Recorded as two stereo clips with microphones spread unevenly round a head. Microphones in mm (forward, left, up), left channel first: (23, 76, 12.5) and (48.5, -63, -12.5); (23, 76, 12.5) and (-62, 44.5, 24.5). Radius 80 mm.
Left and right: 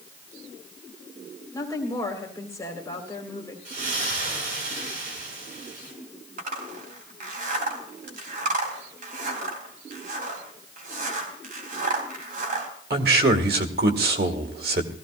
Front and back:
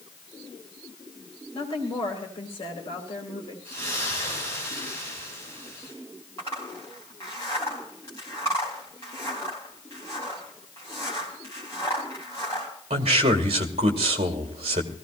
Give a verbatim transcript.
Nothing more had been said about their moving. "I'm sure he's a good soul," said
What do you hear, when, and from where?
1.5 s a woman speaking: 30° left, 2.5 m
3.6 s a splash: 105° right, 7 m
6.4 s a zipper: 50° right, 3.5 m
12.9 s a man speaking: 115° right, 1.9 m